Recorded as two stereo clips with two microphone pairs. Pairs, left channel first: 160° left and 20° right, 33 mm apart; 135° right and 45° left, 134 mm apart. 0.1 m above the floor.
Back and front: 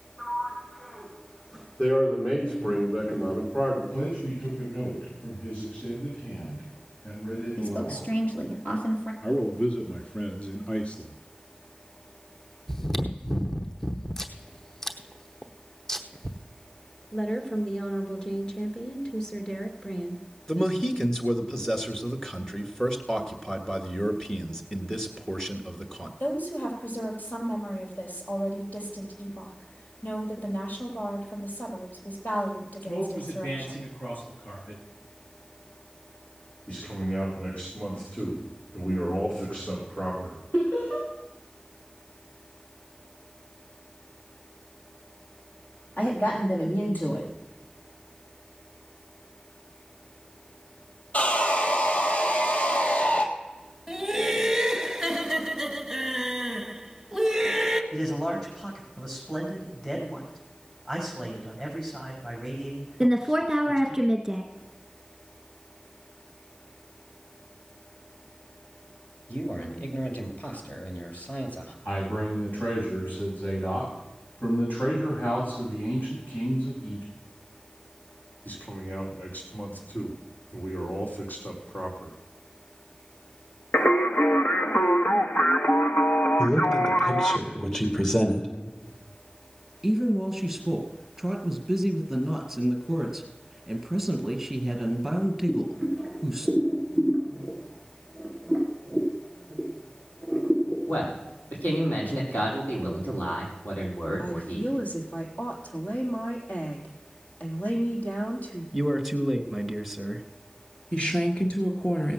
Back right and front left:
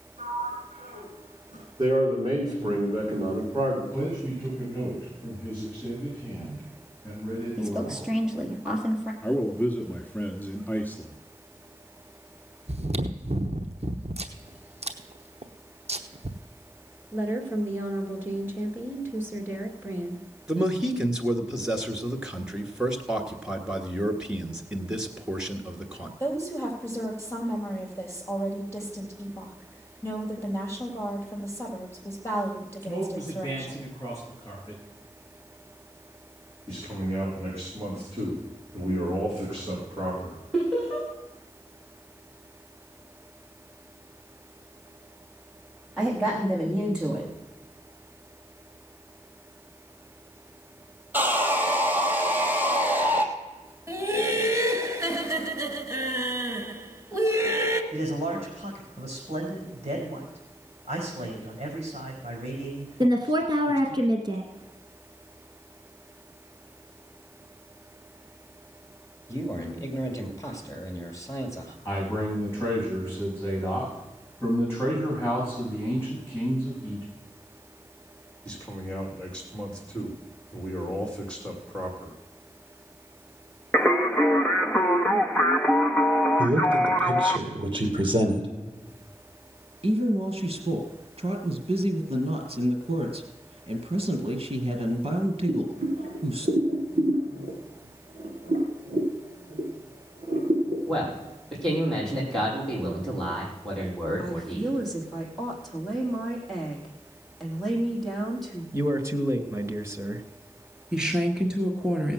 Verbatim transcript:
They are the mainspring of economic progress. Bletchley took a note from his extended hand and read it. He spoke strangely, often fr- I will visit my friends in Iceland. Letter from the Honorable Jane Champion to Sir Derek Brand. The Mohicans were the possessors of the country first occupied by the Europeans in this portion of the continent. Those who have preserved some memory of this already distant epoch know that the National Guard from the suburbs was valiant against Hope was advancing across the carpet. He's coming out next month too, and we are all fixed up proper. I had gotten them immune to it. It is a large pocket of a splendid dead white, isolated on every side by radiating. In the fourth hour after midday. You are an ignorant impostor in your science. I bring the treasure, said Zadok, from the treasure house of the ancient kings of Egypt. He's coming out next month too, and we are all fixed up proper. He looked at the picture which he presented. Even while she spoke, Trot was busy with the knots in the cords, and presently she had unbound Tiggle, who stood. Well, but can you imagine that God would be willing to lie, whether in word or deed? I feel as if I ought to lay my egg and lay me down to... You are too late, my dear sir. He shrank into a corner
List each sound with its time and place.
0.2 s a sliding door: 70° left, 4.5 m
1.8 s a man speaking: 105° left, 5.5 m
3.9 s a man speaking: 155° left, 7.5 m
7.6 s a woman speaking: 130° left, 2.5 m
9.2 s a man speaking: 160° left, 1.2 m
12.7 s chewing: 80° left, 0.9 m
17.1 s a woman speaking: 110° left, 2.0 m
20.5 s a man speaking: 120° left, 1.4 m
26.2 s a woman speaking: 160° left, 3.5 m
32.8 s a man speaking: 160° left, 8 m
36.7 s a man speaking: 115° left, 5.5 m
40.5 s laughter: 140° left, 7.5 m
46.0 s a woman speaking: 130° left, 5.5 m
51.1 s sawing: 120° left, 1.5 m
53.9 s laughter: 40° left, 1.5 m
57.9 s a man speaking: 80° left, 5.5 m
63.0 s a woman speaking: 25° left, 1.3 m
69.3 s a man speaking: 165° left, 2.5 m
71.8 s a man speaking: 155° left, 8 m
78.5 s a man speaking: 145° left, 4.5 m
83.7 s singing: 150° left, 0.8 m
86.4 s a man speaking: 90° left, 2.5 m
89.8 s a woman speaking: 60° left, 2 m
95.5 s boiling: 65° left, 4.5 m
100.9 s a man speaking: 140° left, 5.5 m
104.2 s a woman speaking: 135° left, 3.5 m
108.7 s a man speaking: 60° left, 1.3 m
110.9 s a woman speaking: 130° left, 1.5 m